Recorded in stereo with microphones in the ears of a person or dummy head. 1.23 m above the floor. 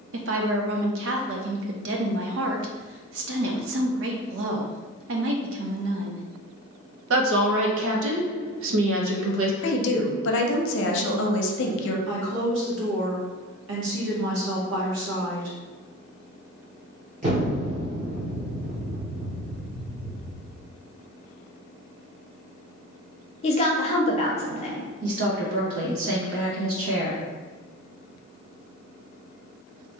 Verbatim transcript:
If I were a Roman Catholic and could deaden my heart, stun it with some great blow, I might become a nun. That's all right, Captain, Smee answered complacently. Pray do, but I don't say I shall always think you're... I closed the door and seated myself by her side. He's got the hump about something. He stopped abruptly and sank back in his chair.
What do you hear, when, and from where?
0.1 s a woman speaking: 60° right (ahead or behind), 0.6 m
7.1 s a woman speaking: 80° right, 0.8 m
9.6 s a woman speaking: 75° left (ahead or behind), 0.7 m
12.1 s a woman speaking: 65° right (ahead or behind), 1.1 m
17.2 s an explosion: 30° right (ahead or behind), 1.0 m
23.4 s a woman speaking: 35° left (ahead or behind), 0.7 m
25.0 s a woman speaking: 70° right (ahead or behind), 1.2 m